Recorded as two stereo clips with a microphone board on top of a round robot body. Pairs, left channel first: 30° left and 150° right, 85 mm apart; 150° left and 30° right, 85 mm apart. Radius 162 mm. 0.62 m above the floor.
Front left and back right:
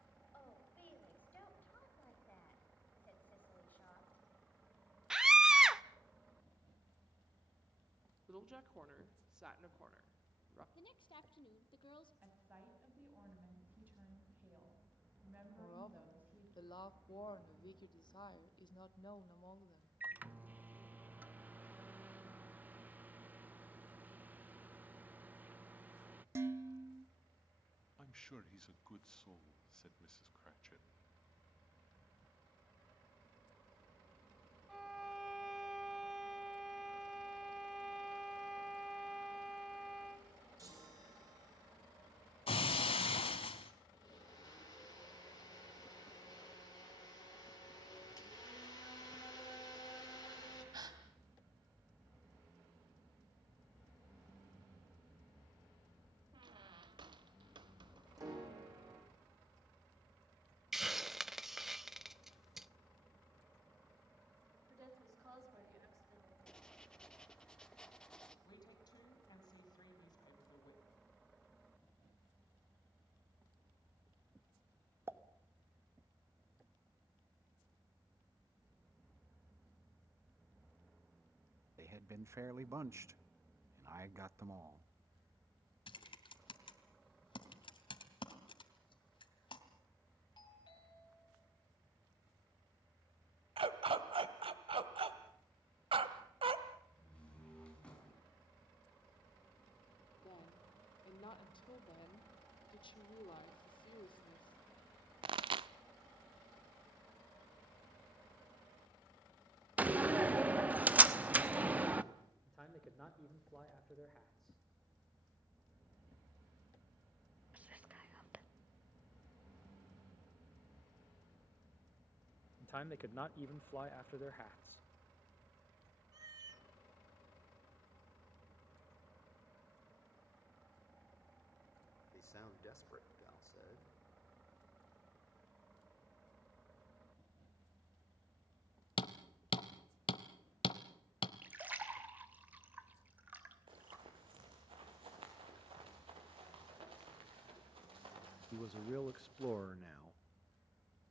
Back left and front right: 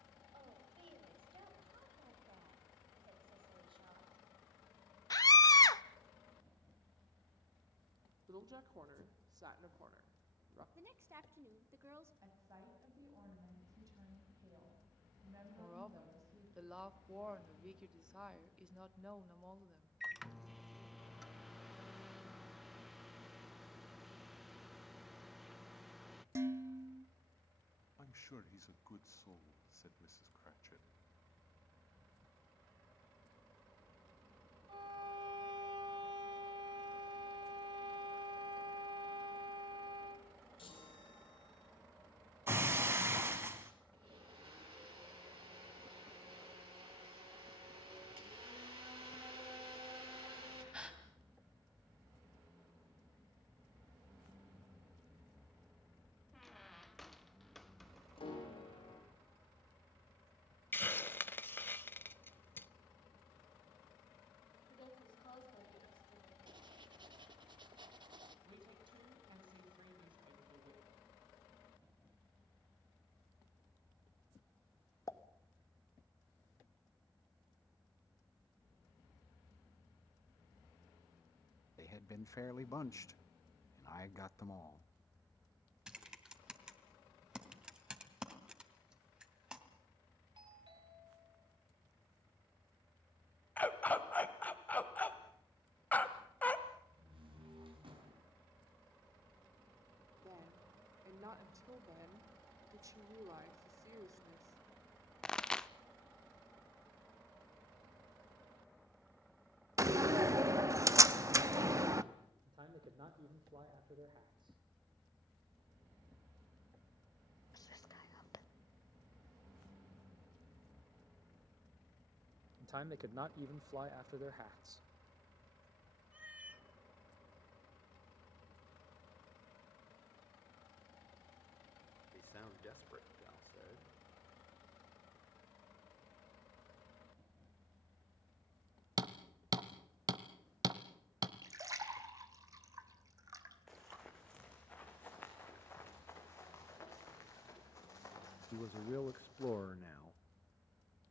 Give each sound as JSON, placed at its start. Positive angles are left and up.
{"t": 0.3, "sound": "a woman speaking", "azimuth_deg": -40, "distance_m": 5.5}
{"t": 5.1, "sound": "a scream", "azimuth_deg": 130, "distance_m": 0.9}
{"t": 8.3, "sound": "a woman speaking", "azimuth_deg": -70, "distance_m": 1.5}
{"t": 10.8, "sound": "a woman speaking", "azimuth_deg": 30, "distance_m": 1.9}
{"t": 12.2, "sound": "a woman speaking", "azimuth_deg": -80, "distance_m": 6.0}
{"t": 15.6, "sound": "a woman speaking", "azimuth_deg": 50, "distance_m": 1.4}
{"t": 20.0, "sound": "a microwave", "azimuth_deg": -115, "distance_m": 0.6}
{"t": 26.4, "sound": "dishes clattering", "azimuth_deg": -90, "distance_m": 1.2}
{"t": 28.0, "sound": "a man speaking", "azimuth_deg": 110, "distance_m": 1.5}
{"t": 34.7, "sound": "a violin", "azimuth_deg": -65, "distance_m": 1.5}
{"t": 40.6, "sound": "a chime", "azimuth_deg": 160, "distance_m": 7.5}
{"t": 42.5, "sound": "breaking glass", "azimuth_deg": 35, "distance_m": 0.9}
{"t": 43.9, "sound": "a blender", "azimuth_deg": -20, "distance_m": 9.5}
{"t": 50.7, "sound": "a gasp", "azimuth_deg": -110, "distance_m": 3.5}
{"t": 56.3, "sound": "a squeak", "azimuth_deg": -120, "distance_m": 1.1}
{"t": 58.2, "sound": "a piano", "azimuth_deg": 165, "distance_m": 9.5}
{"t": 60.7, "sound": "a hiss", "azimuth_deg": 130, "distance_m": 0.9}
{"t": 64.7, "sound": "a woman speaking", "azimuth_deg": 155, "distance_m": 7.0}
{"t": 66.5, "sound": "writing", "azimuth_deg": -50, "distance_m": 1.9}
{"t": 68.5, "sound": "a woman speaking", "azimuth_deg": -10, "distance_m": 4.5}
{"t": 75.1, "sound": "a pop", "azimuth_deg": 165, "distance_m": 1.5}
{"t": 81.8, "sound": "a man speaking", "azimuth_deg": 175, "distance_m": 0.7}
{"t": 85.9, "sound": "typing on a keyboard", "azimuth_deg": 50, "distance_m": 2.5}
{"t": 90.4, "sound": "a doorbell", "azimuth_deg": -5, "distance_m": 8.5}
{"t": 93.6, "sound": "a dog barking", "azimuth_deg": -140, "distance_m": 1.7}
{"t": 96.9, "sound": "a door slam", "azimuth_deg": -45, "distance_m": 6.5}
{"t": 100.2, "sound": "a woman speaking", "azimuth_deg": 20, "distance_m": 2.0}
{"t": 105.2, "sound": "a pop", "azimuth_deg": -130, "distance_m": 0.6}
{"t": 109.8, "sound": "a door slam", "azimuth_deg": -80, "distance_m": 1.1}
{"t": 112.5, "sound": "a man speaking", "azimuth_deg": -55, "distance_m": 2.0}
{"t": 117.5, "sound": "whispering", "azimuth_deg": 145, "distance_m": 0.8}
{"t": 122.6, "sound": "a man speaking", "azimuth_deg": -25, "distance_m": 0.7}
{"t": 126.1, "sound": "a cat meowing", "azimuth_deg": -105, "distance_m": 0.6}
{"t": 132.1, "sound": "a man speaking", "azimuth_deg": 85, "distance_m": 2.5}
{"t": 139.0, "sound": "hammering", "azimuth_deg": 15, "distance_m": 0.9}
{"t": 141.4, "sound": "a splash", "azimuth_deg": -80, "distance_m": 2.5}
{"t": 143.7, "sound": "running footsteps", "azimuth_deg": -120, "distance_m": 3.5}
{"t": 148.5, "sound": "a man speaking", "azimuth_deg": 115, "distance_m": 0.6}